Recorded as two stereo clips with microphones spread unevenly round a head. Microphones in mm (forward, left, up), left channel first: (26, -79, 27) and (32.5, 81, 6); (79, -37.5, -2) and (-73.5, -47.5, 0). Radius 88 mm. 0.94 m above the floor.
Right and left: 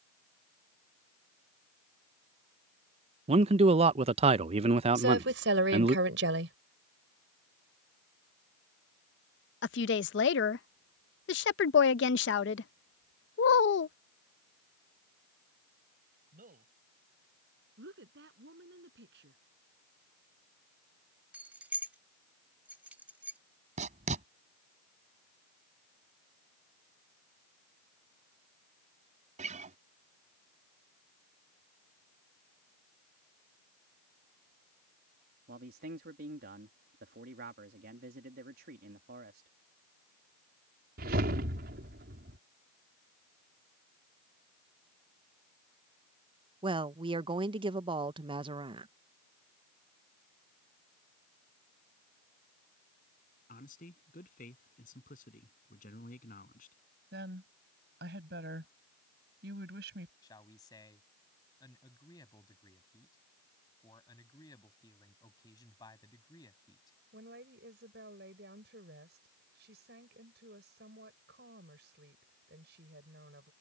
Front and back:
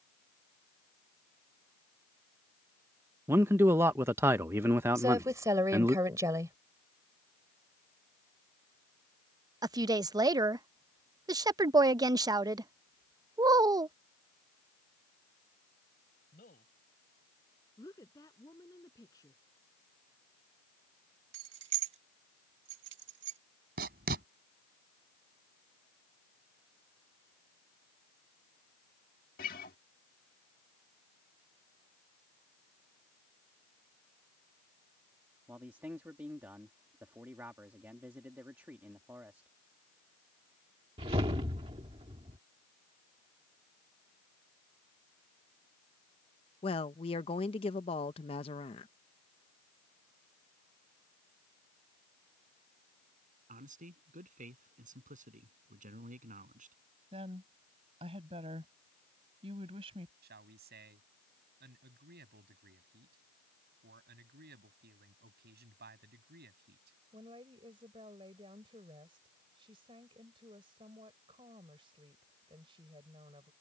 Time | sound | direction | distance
3.3 | a man speaking | 110° left | ?
5.0 | a woman speaking | 110° left | ?
9.6 | a woman speaking | 110° right | ?
16.3 | a man speaking | 50° left | ?
17.8 | a woman speaking | 75° left | ?
21.3 | keys jangling | 170° left | ?
23.8 | writing | 140° left | ?
29.4 | a guitar | 45° left | ?
35.5 | a man speaking | 105° left | ?
41.0 | a whoosh | 120° left | ?
46.6 | a woman speaking | 50° left | ?
53.5 | a man speaking | 140° right | ?
57.1 | a woman speaking | 120° left | ?
60.2 | a man speaking | 160° right | ?
67.1 | a woman speaking | 120° left | ?